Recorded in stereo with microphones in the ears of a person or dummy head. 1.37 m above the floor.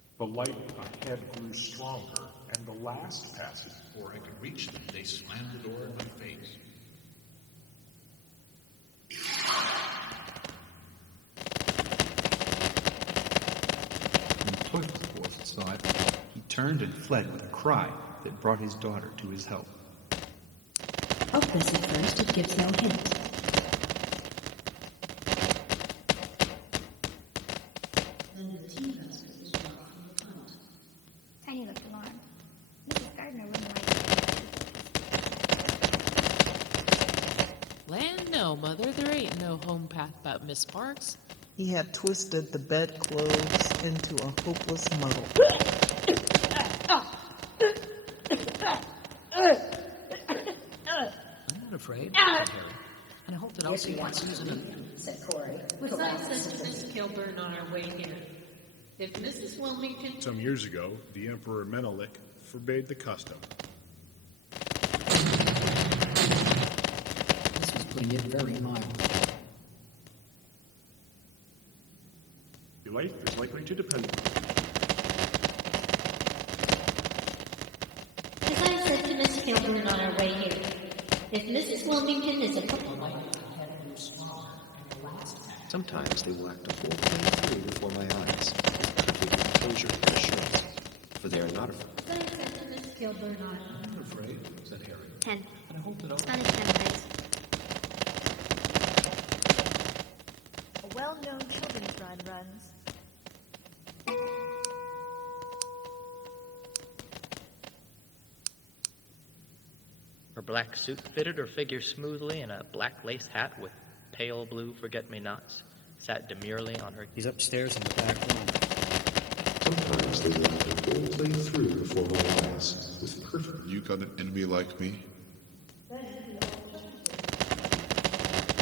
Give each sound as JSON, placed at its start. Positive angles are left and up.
{"t": 0.2, "sound": "a man speaking", "side_deg": 15, "distance_m": 2.5}
{"t": 3.9, "sound": "a man speaking", "side_deg": 65, "distance_m": 3.5}
{"t": 9.1, "sound": "a splash", "side_deg": -60, "distance_m": 8.5}
{"t": 14.4, "sound": "a man speaking", "side_deg": -45, "distance_m": 1.3}
{"t": 21.3, "sound": "a woman speaking", "side_deg": 85, "distance_m": 1.5}
{"t": 28.3, "sound": "a woman speaking", "side_deg": -75, "distance_m": 9.0}
{"t": 31.4, "sound": "a woman speaking", "side_deg": 40, "distance_m": 1.6}
{"t": 37.9, "sound": "a woman speaking", "side_deg": 70, "distance_m": 0.5}
{"t": 41.6, "sound": "a woman speaking", "side_deg": 15, "distance_m": 0.6}
{"t": 45.4, "sound": "a shout", "side_deg": 5, "distance_m": 0.9}
{"t": 51.5, "sound": "a man speaking", "side_deg": 75, "distance_m": 1.1}
{"t": 53.7, "sound": "a woman speaking", "side_deg": 20, "distance_m": 2.5}
{"t": 55.9, "sound": "a woman speaking", "side_deg": -55, "distance_m": 3.0}
{"t": 60.2, "sound": "a man speaking", "side_deg": 60, "distance_m": 0.6}
{"t": 65.1, "sound": "an explosion", "side_deg": -50, "distance_m": 0.6}
{"t": 67.6, "sound": "a man speaking", "side_deg": 80, "distance_m": 2.0}
{"t": 72.8, "sound": "a man speaking", "side_deg": -80, "distance_m": 1.3}
{"t": 78.5, "sound": "a woman speaking", "side_deg": -35, "distance_m": 3.0}
{"t": 82.9, "sound": "a man speaking", "side_deg": 65, "distance_m": 7.5}
{"t": 85.7, "sound": "a man speaking", "side_deg": 70, "distance_m": 1.4}
{"t": 92.0, "sound": "a woman speaking", "side_deg": -45, "distance_m": 1.9}
{"t": 93.7, "sound": "a man speaking", "side_deg": -55, "distance_m": 3.0}
{"t": 95.2, "sound": "a woman speaking", "side_deg": -50, "distance_m": 0.7}
{"t": 100.8, "sound": "a woman speaking", "side_deg": 10, "distance_m": 1.1}
{"t": 104.1, "sound": "a guitar", "side_deg": 45, "distance_m": 1.6}
{"t": 110.4, "sound": "a man speaking", "side_deg": 5, "distance_m": 0.7}
{"t": 117.2, "sound": "a man speaking", "side_deg": 45, "distance_m": 0.7}
{"t": 119.6, "sound": "a man speaking", "side_deg": 65, "distance_m": 3.0}
{"t": 123.6, "sound": "a man speaking", "side_deg": -55, "distance_m": 0.9}
{"t": 125.9, "sound": "a woman speaking", "side_deg": 20, "distance_m": 5.0}